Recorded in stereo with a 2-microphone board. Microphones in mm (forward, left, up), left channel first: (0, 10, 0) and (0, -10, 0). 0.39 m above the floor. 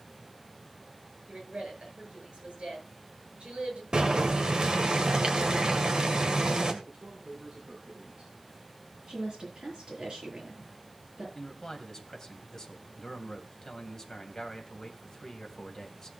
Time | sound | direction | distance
1.3 | a woman speaking | 55° right (ahead or behind) | 7.5 m
3.9 | boiling | 40° right (ahead or behind) | 2.0 m
6.8 | a man speaking | 45° right (ahead or behind) | 4.5 m
9.1 | a woman speaking | 45° right (ahead or behind) | 9 m
11.3 | a man speaking | 25° left (ahead or behind) | 2.5 m